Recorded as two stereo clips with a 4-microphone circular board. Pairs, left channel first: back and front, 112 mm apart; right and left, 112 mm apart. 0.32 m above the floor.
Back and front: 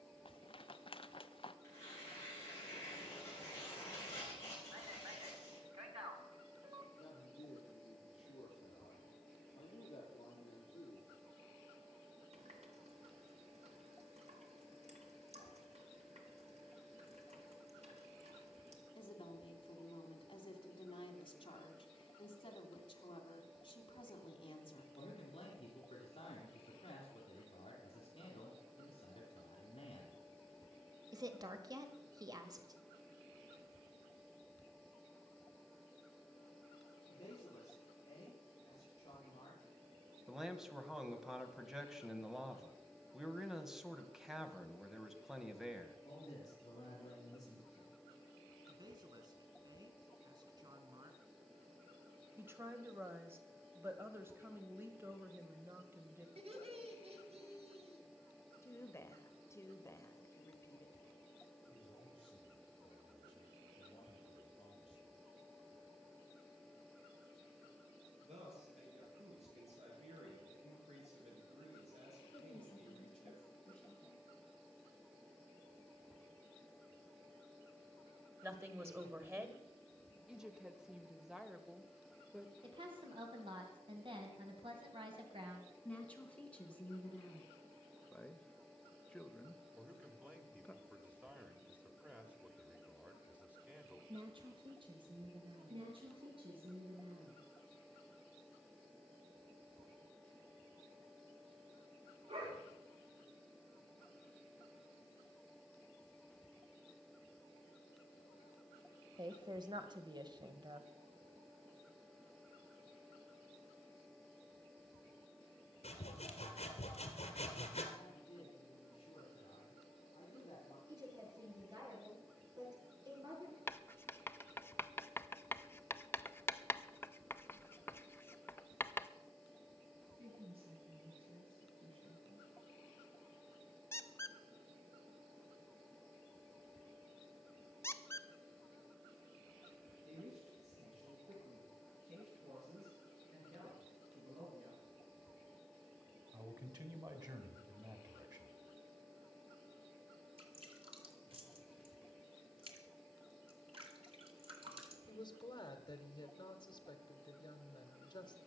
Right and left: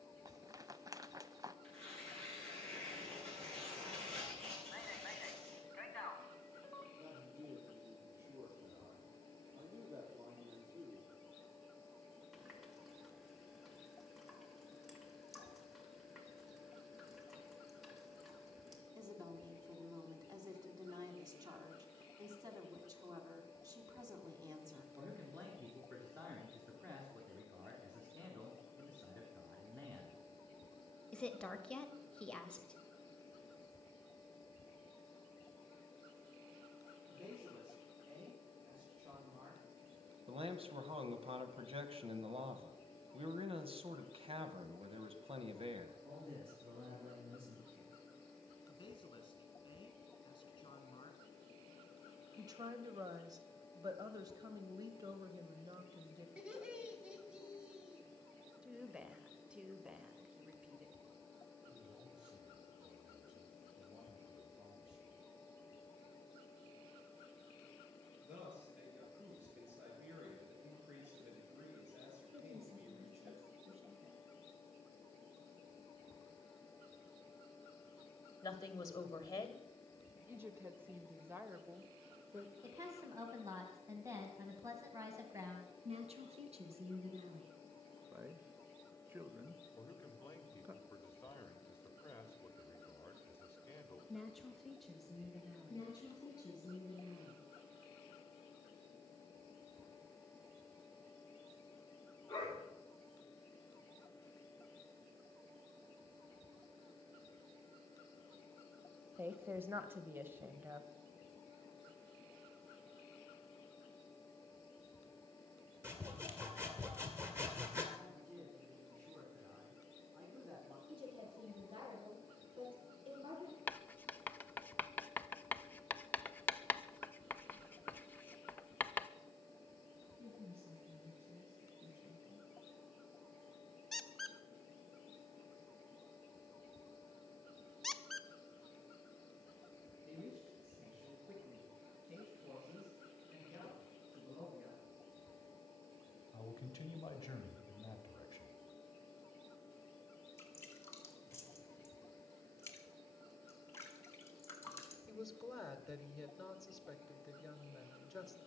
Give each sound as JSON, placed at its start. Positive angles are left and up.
{"t": 0.2, "sound": "a rattle", "azimuth_deg": 145, "distance_m": 0.5}
{"t": 1.6, "sound": "tearing paper", "azimuth_deg": 120, "distance_m": 10.0}
{"t": 4.7, "sound": "a man speaking", "azimuth_deg": -10, "distance_m": 3.0}
{"t": 7.0, "sound": "a man speaking", "azimuth_deg": 155, "distance_m": 9.0}
{"t": 12.3, "sound": "a running tap", "azimuth_deg": 0, "distance_m": 2.5}
{"t": 18.9, "sound": "a woman speaking", "azimuth_deg": 140, "distance_m": 2.5}
{"t": 24.9, "sound": "a man speaking", "azimuth_deg": 145, "distance_m": 2.5}
{"t": 31.1, "sound": "a woman speaking", "azimuth_deg": -15, "distance_m": 1.5}
{"t": 37.1, "sound": "a man speaking", "azimuth_deg": 125, "distance_m": 7.0}
{"t": 40.3, "sound": "a man speaking", "azimuth_deg": 85, "distance_m": 1.6}
{"t": 46.0, "sound": "a man speaking", "azimuth_deg": 125, "distance_m": 7.0}
{"t": 48.7, "sound": "a man speaking", "azimuth_deg": -45, "distance_m": 3.0}
{"t": 52.4, "sound": "a woman speaking", "azimuth_deg": 60, "distance_m": 1.6}
{"t": 56.4, "sound": "laughter", "azimuth_deg": 10, "distance_m": 3.0}
{"t": 58.6, "sound": "a woman speaking", "azimuth_deg": 160, "distance_m": 0.9}
{"t": 61.7, "sound": "a man speaking", "azimuth_deg": 140, "distance_m": 9.5}
{"t": 68.2, "sound": "a man speaking", "azimuth_deg": 15, "distance_m": 7.5}
{"t": 72.3, "sound": "a woman speaking", "azimuth_deg": 100, "distance_m": 5.0}
{"t": 78.4, "sound": "a woman speaking", "azimuth_deg": -55, "distance_m": 1.8}
{"t": 80.3, "sound": "a woman speaking", "azimuth_deg": 70, "distance_m": 1.3}
{"t": 82.6, "sound": "a woman speaking", "azimuth_deg": 30, "distance_m": 2.0}
{"t": 85.8, "sound": "a woman speaking", "azimuth_deg": 105, "distance_m": 2.5}
{"t": 88.1, "sound": "a man speaking", "azimuth_deg": 110, "distance_m": 0.9}
{"t": 89.7, "sound": "a man speaking", "azimuth_deg": -60, "distance_m": 1.2}
{"t": 94.1, "sound": "a woman speaking", "azimuth_deg": 0, "distance_m": 1.4}
{"t": 95.7, "sound": "a woman speaking", "azimuth_deg": -35, "distance_m": 7.5}
{"t": 102.3, "sound": "a dog barking", "azimuth_deg": -20, "distance_m": 10.0}
{"t": 109.2, "sound": "a woman speaking", "azimuth_deg": 30, "distance_m": 1.3}
{"t": 115.8, "sound": "sawing", "azimuth_deg": 160, "distance_m": 2.0}
{"t": 117.9, "sound": "a man speaking", "azimuth_deg": 145, "distance_m": 3.0}
{"t": 120.9, "sound": "a woman speaking", "azimuth_deg": 50, "distance_m": 5.5}
{"t": 123.7, "sound": "writing", "azimuth_deg": -140, "distance_m": 0.5}
{"t": 130.2, "sound": "a woman speaking", "azimuth_deg": 25, "distance_m": 3.0}
{"t": 133.9, "sound": "a squeak", "azimuth_deg": -175, "distance_m": 0.8}
{"t": 140.1, "sound": "a man speaking", "azimuth_deg": 10, "distance_m": 5.0}
{"t": 146.3, "sound": "a man speaking", "azimuth_deg": -40, "distance_m": 2.0}
{"t": 150.4, "sound": "dripping", "azimuth_deg": -25, "distance_m": 2.0}
{"t": 155.1, "sound": "a woman speaking", "azimuth_deg": -175, "distance_m": 1.3}